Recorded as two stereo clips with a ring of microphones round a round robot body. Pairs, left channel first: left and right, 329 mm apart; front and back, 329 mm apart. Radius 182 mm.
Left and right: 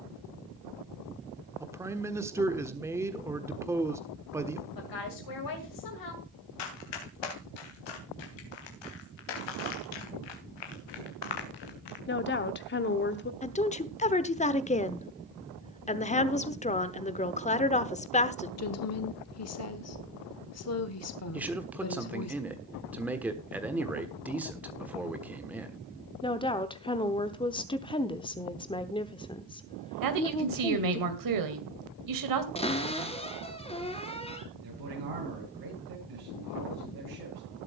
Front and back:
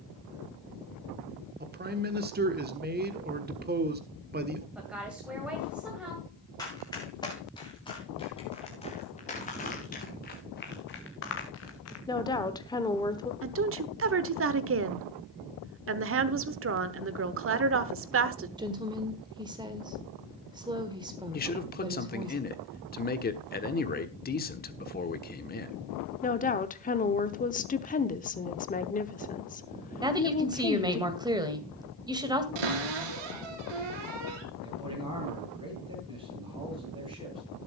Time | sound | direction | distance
1.6 | a man speaking | 165° right | 1.3 m
4.8 | a woman speaking | 95° left | 2.5 m
6.6 | running footsteps | 80° left | 4.5 m
12.1 | a woman speaking | 70° left | 1.1 m
13.4 | a woman speaking | 150° left | 1.1 m
18.6 | a woman speaking | 105° left | 1.4 m
21.3 | a man speaking | 10° right | 1.2 m
26.2 | a woman speaking | 35° left | 1.0 m
30.0 | a woman speaking | 105° right | 2.5 m
32.5 | a cupboard door | 165° left | 3.5 m
34.6 | a man speaking | 105° right | 10 m